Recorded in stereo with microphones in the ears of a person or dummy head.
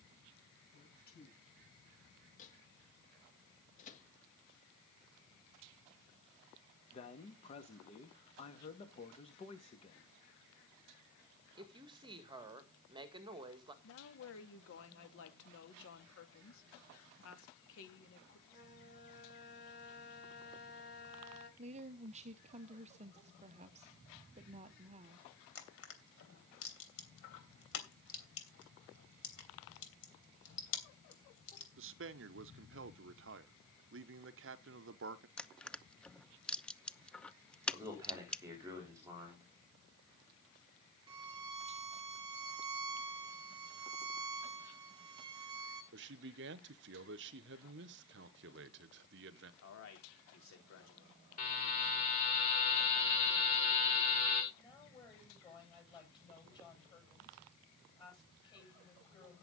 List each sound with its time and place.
0.7 s a man speaking: 50° left (ahead or behind), 7.5 m
2.4 s a microwave: 40° left (ahead or behind), 1.5 m
6.9 s a man speaking: 35° left (ahead or behind), 2 m
11.6 s a woman speaking: 20° right (ahead or behind), 1.8 m
13.8 s a woman speaking: 75° left (ahead or behind), 2 m
18.5 s a flute: 45° left (ahead or behind), 10 m
21.6 s a woman speaking: 30° right (ahead or behind), 0.7 m
25.6 s crushing: 70° left (ahead or behind), 3 m
31.8 s a man speaking: 60° right (ahead or behind), 0.6 m
35.4 s crushing: 5° left (ahead or behind), 0.8 m
37.7 s a man speaking: 10° right (ahead or behind), 3.5 m
41.1 s a violin: 20° right (ahead or behind), 1.1 m
45.9 s a man speaking: 55° right (ahead or behind), 0.8 m
49.6 s a man speaking: 70° left (ahead or behind), 3.5 m
51.4 s a buzzer: 45° left (ahead or behind), 3.5 m
54.6 s a woman speaking: 25° left (ahead or behind), 9 m